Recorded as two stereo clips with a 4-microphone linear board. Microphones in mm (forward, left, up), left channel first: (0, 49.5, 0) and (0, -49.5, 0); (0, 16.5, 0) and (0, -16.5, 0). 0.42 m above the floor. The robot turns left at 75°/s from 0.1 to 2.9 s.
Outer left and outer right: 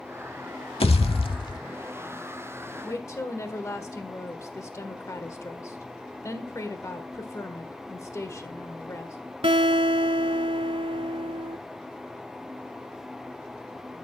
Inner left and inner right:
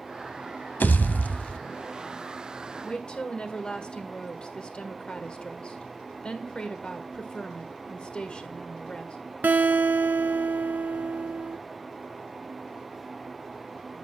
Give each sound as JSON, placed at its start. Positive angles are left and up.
{"t": 0.8, "sound": "a pop", "azimuth_deg": 100, "distance_m": 0.7}
{"t": 2.8, "sound": "a woman speaking", "side_deg": 30, "distance_m": 1.5}
{"t": 9.4, "sound": "a guitar", "side_deg": -70, "distance_m": 0.9}